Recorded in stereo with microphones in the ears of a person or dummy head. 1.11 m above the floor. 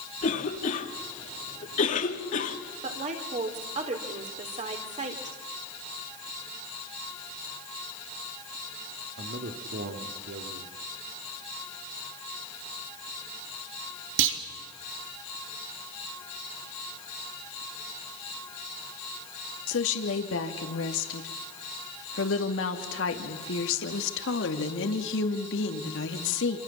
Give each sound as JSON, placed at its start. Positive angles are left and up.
{"t": 0.2, "sound": "a cough", "side_deg": 45, "distance_m": 2.0}
{"t": 2.8, "sound": "a woman speaking", "side_deg": -35, "distance_m": 4.0}
{"t": 9.2, "sound": "a man speaking", "side_deg": -60, "distance_m": 2.5}
{"t": 14.2, "sound": "a clunk", "side_deg": -75, "distance_m": 2.5}
{"t": 19.7, "sound": "a woman speaking", "side_deg": 75, "distance_m": 2.5}
{"t": 23.8, "sound": "a woman speaking", "side_deg": 70, "distance_m": 2.5}